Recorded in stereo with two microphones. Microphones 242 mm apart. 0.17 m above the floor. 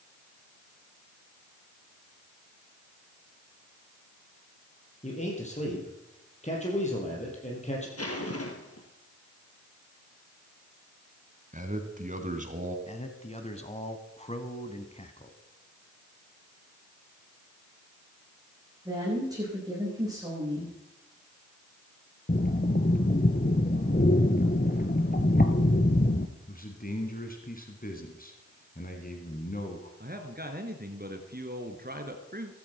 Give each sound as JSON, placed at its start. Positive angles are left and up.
{"t": 5.0, "sound": "a man speaking", "side_deg": 30, "distance_m": 5.0}
{"t": 8.0, "sound": "a zipper", "side_deg": 70, "distance_m": 2.0}
{"t": 11.5, "sound": "a man speaking", "side_deg": -30, "distance_m": 1.9}
{"t": 12.9, "sound": "a man speaking", "side_deg": 25, "distance_m": 1.5}
{"t": 18.9, "sound": "a woman speaking", "side_deg": -15, "distance_m": 9.5}
{"t": 22.3, "sound": "breathing", "side_deg": 35, "distance_m": 1.2}
{"t": 26.5, "sound": "a man speaking", "side_deg": 35, "distance_m": 1.8}
{"t": 30.0, "sound": "a man speaking", "side_deg": -40, "distance_m": 2.0}